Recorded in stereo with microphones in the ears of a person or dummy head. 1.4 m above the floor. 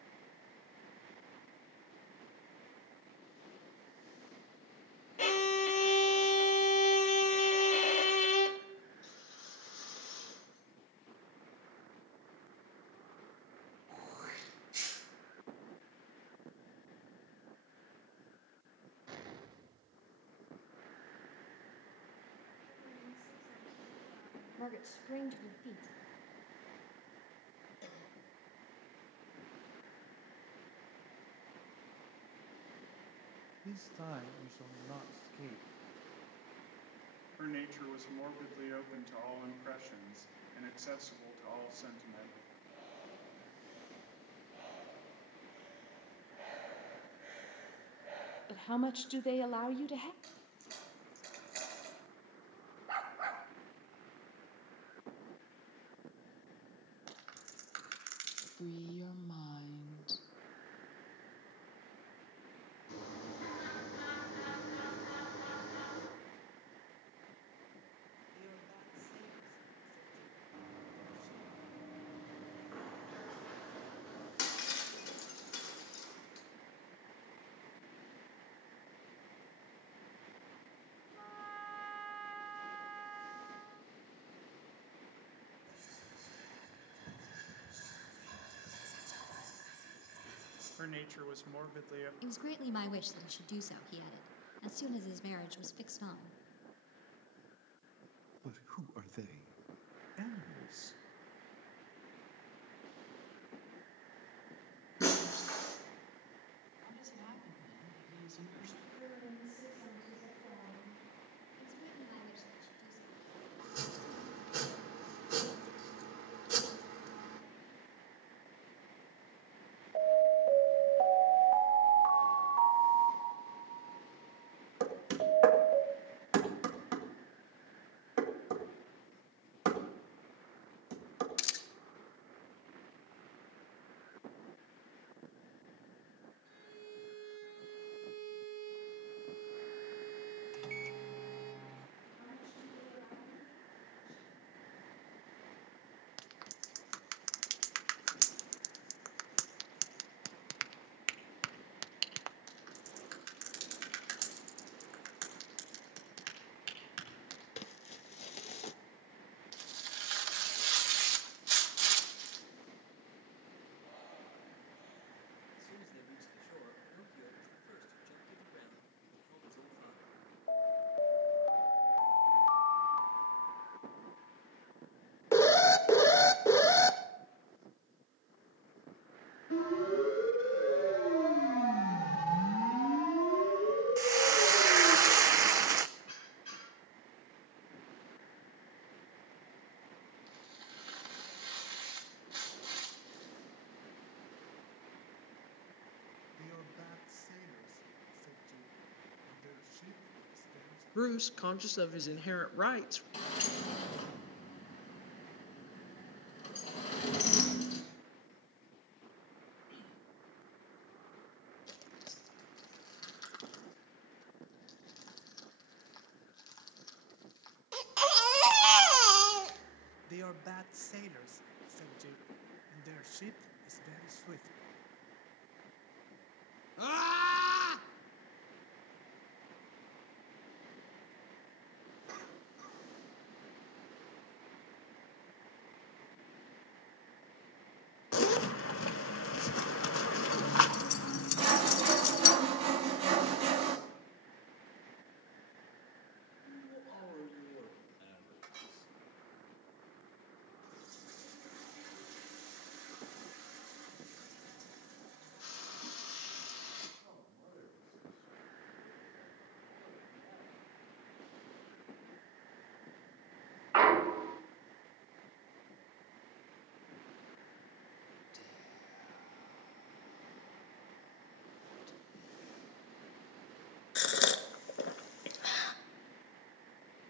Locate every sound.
5.2 s a violin: 40° left (ahead or behind), 0.8 m
9.0 s a whoosh: 75° left (ahead or behind), 2.5 m
13.9 s throat clearing: 25° right (ahead or behind), 6 m
19.1 s an explosion: 30° right (ahead or behind), 0.6 m
22.6 s a woman speaking: 10° right (ahead or behind), 8.5 m
24.6 s a woman speaking: 35° left (ahead or behind), 1.6 m
27.8 s a cough: 55° left (ahead or behind), 2.5 m
33.6 s a man speaking: 5° right (ahead or behind), 0.6 m
37.4 s a man speaking: 75° right (ahead or behind), 2.5 m
42.6 s breathing: 20° right (ahead or behind), 9.5 m
48.5 s a woman speaking: 20° left (ahead or behind), 0.6 m
50.2 s a dropped coin: 55° right (ahead or behind), 6 m
52.9 s a dog barking: 35° right (ahead or behind), 3 m
57.1 s a crack: 45° right (ahead or behind), 3 m
58.6 s a woman speaking: 30° left (ahead or behind), 0.7 m
62.9 s a bird: 65° left (ahead or behind), 5.5 m
68.3 s a man speaking: 75° right (ahead or behind), 4.5 m
70.5 s running footsteps: 30° right (ahead or behind), 4 m; by 74.3 s 5° left (ahead or behind), 7 m
74.4 s breaking glass: 65° left (ahead or behind), 2.5 m
81.2 s a trumpet: 5° right (ahead or behind), 1.1 m
85.7 s whispering: 70° right (ahead or behind), 5 m
90.8 s a man speaking: 75° right (ahead or behind), 1.3 m
92.2 s a woman speaking: 75° left (ahead or behind), 0.9 m
98.4 s a man speaking: 65° right (ahead or behind), 0.8 m
105.0 s breaking glass: 10° left (ahead or behind), 9.5 m
106.8 s a woman speaking: 60° right (ahead or behind), 5.5 m
108.9 s a woman speaking: 35° right (ahead or behind), 7 m
111.6 s a woman speaking: 85° left, 6 m
113.6 s chopping: 60° right (ahead or behind), 4.5 m
120.0 s an alarm: 50° right (ahead or behind), 3 m
124.8 s knocking: 85° right, 2 m
131.4 s a camera shutter: 65° left (ahead or behind), 0.7 m
136.4 s a violin: 60° right (ahead or behind), 7.5 m
140.5 s a microwave: centre (ahead or behind), 0.5 m
142.0 s a woman speaking: 65° left (ahead or behind), 4 m
146.2 s a crack: 75° right (ahead or behind), 0.6 m
152.5 s a crack: 85° right, 3.5 m
157.6 s crumpling: 35° left (ahead or behind), 0.5 m
159.5 s tearing paper: 55° right (ahead or behind), 1.6 m
163.8 s breathing: 10° left (ahead or behind), 9.5 m
165.5 s a man speaking: 75° left (ahead or behind), 2.5 m
170.5 s an alarm: 60° left (ahead or behind), 0.5 m
175.3 s an alarm: 20° left (ahead or behind), 0.7 m
179.5 s a siren: 70° left (ahead or behind), 7 m
184.0 s frying: 25° right (ahead or behind), 0.6 m
186.0 s a squeak: 30° left (ahead or behind), 5 m
190.3 s tearing paper: 35° right (ahead or behind), 2.0 m
196.3 s a man speaking: 75° right (ahead or behind), 1.5 m
200.9 s a woman speaking: 65° left (ahead or behind), 0.5 m
203.1 s a sliding door: 45° left (ahead or behind), 2.5 m
209.7 s throat clearing: 25° left (ahead or behind), 2.5 m
211.7 s tearing paper: 30° left (ahead or behind), 1.4 m
217.7 s a baby crying: 5° right (ahead or behind), 1.0 m
220.1 s a man speaking: 75° right (ahead or behind), 0.8 m
226.8 s a scream: 80° left, 0.8 m
232.1 s a cough: 70° right (ahead or behind), 4 m
238.1 s a zipper: 70° left (ahead or behind), 0.8 m
241.4 s sawing: 40° right (ahead or behind), 1.4 m
246.5 s a man speaking: 75° left (ahead or behind), 2.5 m
248.4 s a clink: 65° right (ahead or behind), 4.5 m
250.6 s a toilet flushing: 75° right (ahead or behind), 2 m
255.4 s frying: 85° left, 3.5 m
257.0 s a man speaking: 60° right (ahead or behind), 9 m
263.7 s a clunk: 15° right (ahead or behind), 0.8 m
268.3 s whispering: 65° left (ahead or behind), 1.8 m
273.9 s a gasp: 55° left (ahead or behind), 0.7 m